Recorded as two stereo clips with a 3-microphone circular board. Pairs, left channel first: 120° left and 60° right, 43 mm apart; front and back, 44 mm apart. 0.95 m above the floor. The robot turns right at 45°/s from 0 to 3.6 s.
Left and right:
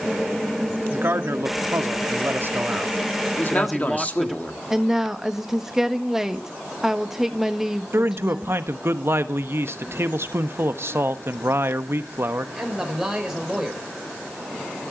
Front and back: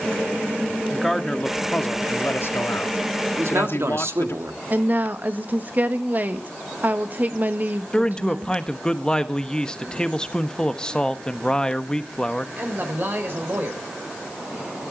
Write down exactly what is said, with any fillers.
The gardener looked puzzled and let us go out. He's mounted on a swivel. And now, as it is getting late, I will take my leave. Stir into a pint of good lively yeast, a tablespoonful of salt and rye or wheat flour. And the lie is a lawyer.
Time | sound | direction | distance
0.9 | a man speaking | 95° right | 1.4 m
3.4 | a man speaking | 160° left | 1.6 m
4.7 | a woman speaking | 140° right | 1.4 m
7.9 | a man speaking | 70° right | 1.1 m
12.6 | a man speaking | 140° right | 4.5 m